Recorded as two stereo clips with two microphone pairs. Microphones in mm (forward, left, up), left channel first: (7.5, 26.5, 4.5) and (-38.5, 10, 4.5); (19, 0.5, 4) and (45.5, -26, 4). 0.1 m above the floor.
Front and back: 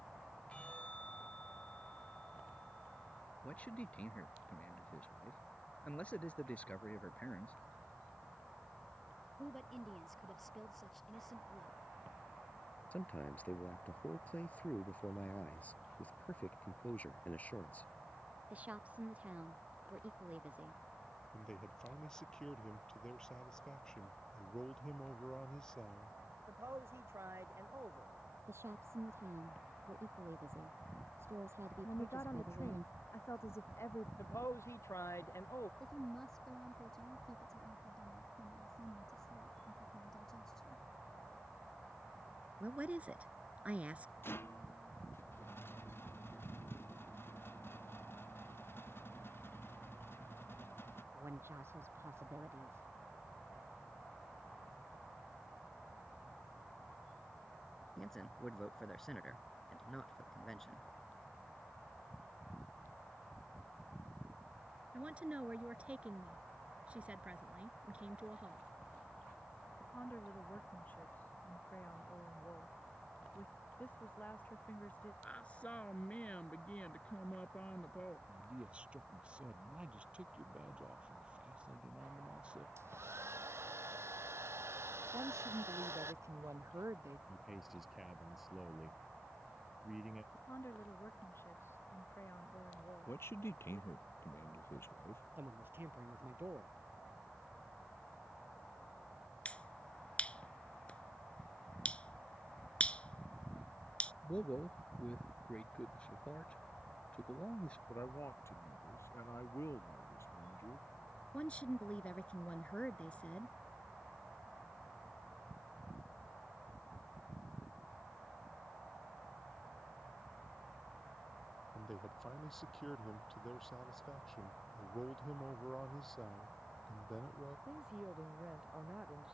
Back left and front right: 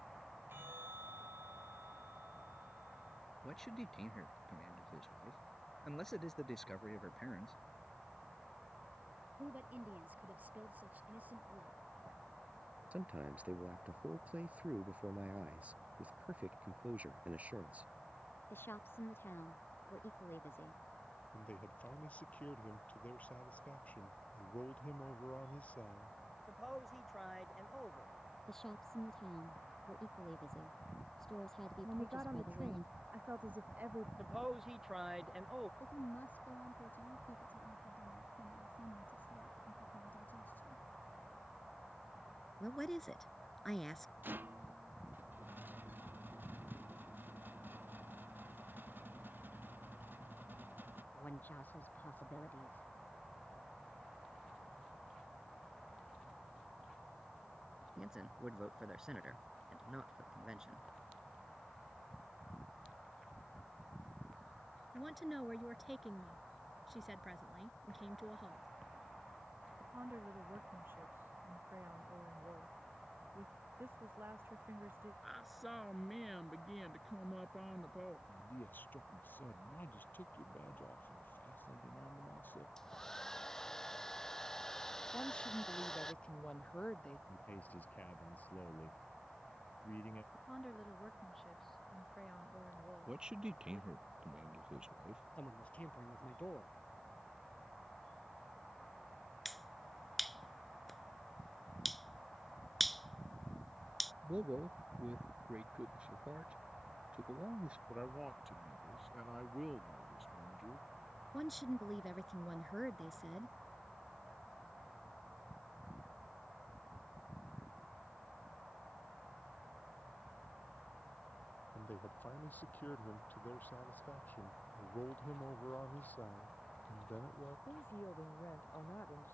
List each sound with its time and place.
0.5 s a bell: 45° right
3.4 s a man speaking: 60° left
9.4 s a woman speaking: 65° right
12.9 s a man speaking: 25° right
18.5 s a woman speaking: 140° left
21.3 s a man speaking: 95° left
26.5 s a man speaking: 135° right
28.5 s a woman speaking: 145° right
31.8 s a woman speaking: 5° right
34.2 s a man speaking: 35° left
35.8 s a woman speaking: 100° left
42.6 s a woman speaking: 150° right
44.2 s a rattle: 15° right
51.1 s a woman speaking: 170° left
58.0 s a man speaking: 45° right
64.9 s a woman speaking: 130° right
69.8 s a woman speaking: 35° right
75.2 s a woman speaking: 40° left
78.3 s a man speaking: 140° left
82.8 s a hair dryer: 150° right
85.1 s a woman speaking: 160° right
87.3 s a man speaking: 115° left
90.3 s a woman speaking: 50° left
93.1 s a man speaking: 20° left
95.4 s a man speaking: straight behind
99.5 s a finger snap: 45° left
104.2 s a man speaking: 25° right
107.9 s a man speaking: 45° left
111.3 s a woman speaking: 45° left
121.7 s a man speaking: 105° left
127.7 s a woman speaking: 125° left